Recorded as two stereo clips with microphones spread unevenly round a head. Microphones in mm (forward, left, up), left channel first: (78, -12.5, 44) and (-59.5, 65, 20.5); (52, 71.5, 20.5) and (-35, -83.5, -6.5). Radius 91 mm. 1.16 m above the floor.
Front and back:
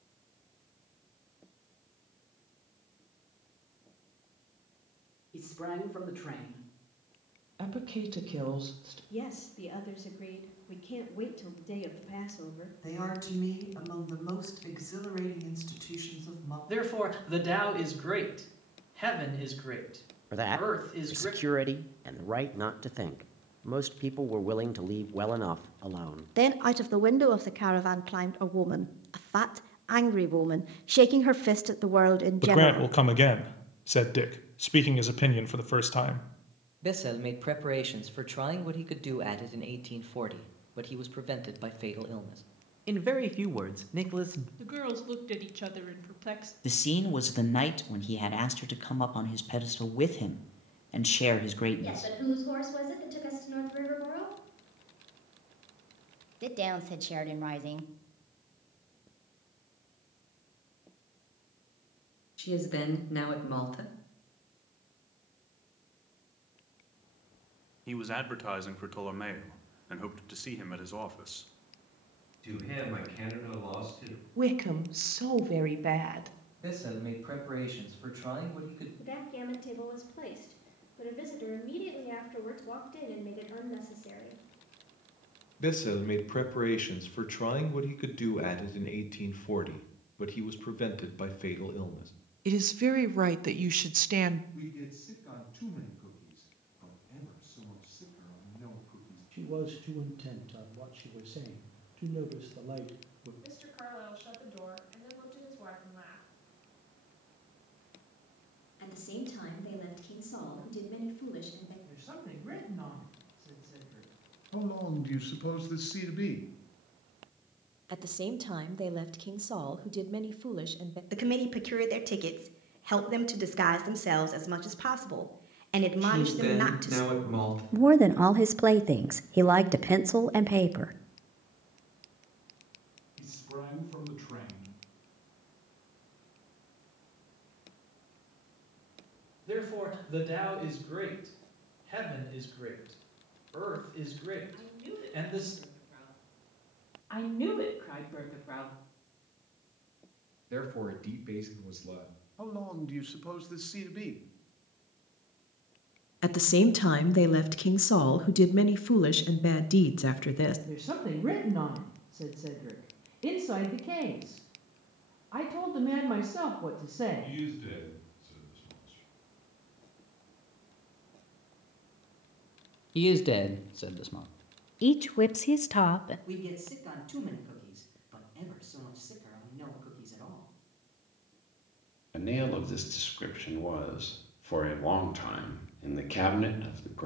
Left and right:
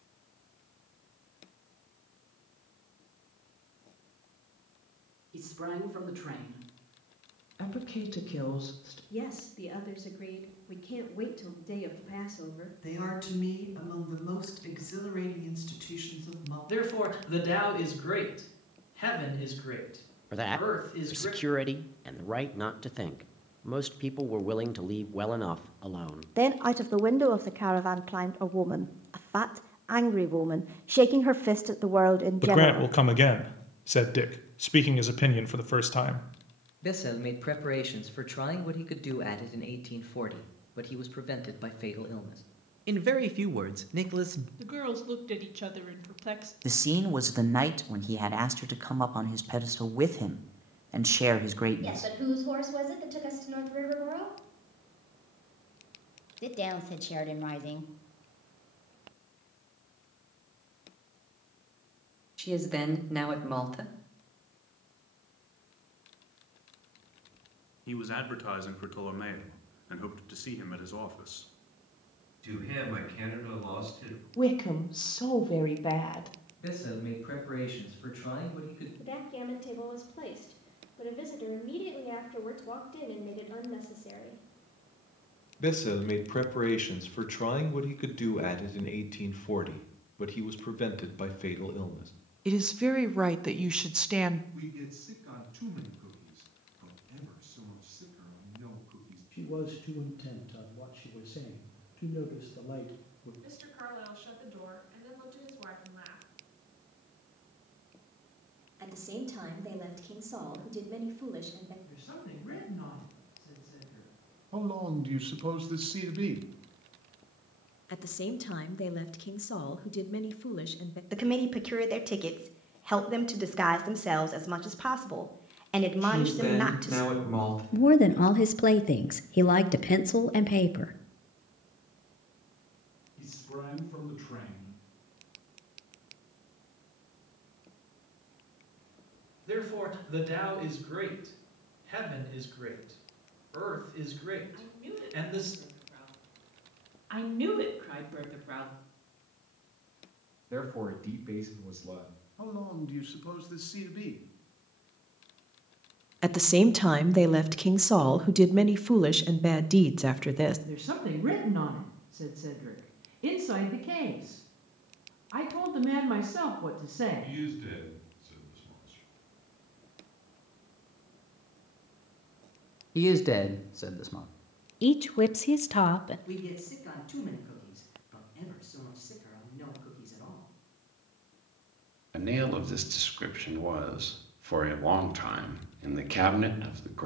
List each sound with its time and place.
5.3 s a man speaking: 110° right, 4.5 m
7.6 s a woman speaking: 95° left, 1.7 m
9.1 s a woman speaking: 20° left, 2.5 m
12.8 s a woman speaking: 40° left, 4.5 m
16.7 s a man speaking: 65° left, 3.5 m
20.3 s a man speaking: 165° left, 0.5 m
26.4 s a woman speaking: 165° left, 0.6 m
32.4 s a man speaking: 15° left, 0.7 m
36.8 s a man speaking: 105° left, 1.2 m
42.9 s a man speaking: 135° right, 0.7 m
44.6 s a woman speaking: 170° right, 1.2 m
46.6 s a man speaking: 65° right, 0.7 m
51.8 s a woman speaking: 70° right, 5 m
56.4 s a woman speaking: 115° left, 1.0 m
62.4 s a man speaking: 30° right, 1.8 m
67.9 s a man speaking: 65° left, 1.2 m
72.4 s a man speaking: 115° right, 9 m
74.4 s a woman speaking: 130° left, 1.4 m
76.6 s a man speaking: 85° left, 8 m
79.0 s a woman speaking: 10° left, 2.5 m
85.6 s a man speaking: 10° left, 1.3 m
92.5 s a woman speaking: 160° left, 0.7 m
94.5 s a man speaking: 110° right, 8 m
99.3 s a man speaking: 105° left, 1.5 m
103.4 s a woman speaking: 120° right, 8.5 m
108.8 s a woman speaking: 45° right, 3 m
111.8 s a woman speaking: 75° left, 6 m
114.5 s a man speaking: 60° right, 1.6 m
117.9 s a woman speaking: 90° left, 0.9 m
121.1 s a woman speaking: 160° left, 1.2 m
126.0 s a man speaking: 135° left, 6 m
127.7 s a woman speaking: 95° left, 0.6 m
133.2 s a man speaking: 110° left, 7.5 m
139.5 s a man speaking: 150° right, 4.5 m
144.5 s a woman speaking: 165° right, 4.5 m
147.1 s a woman speaking: 105° right, 3 m
150.5 s a man speaking: 165° left, 2.5 m
152.4 s a man speaking: 55° left, 1.6 m
156.2 s a woman speaking: 30° right, 0.6 m
160.7 s a woman speaking: 140° right, 1.3 m
167.2 s a man speaking: 80° right, 9 m
172.9 s a man speaking: 10° right, 0.7 m
174.8 s a woman speaking: 10° left, 0.5 m
176.3 s a man speaking: 100° left, 3.5 m
182.1 s a man speaking: 85° right, 1.5 m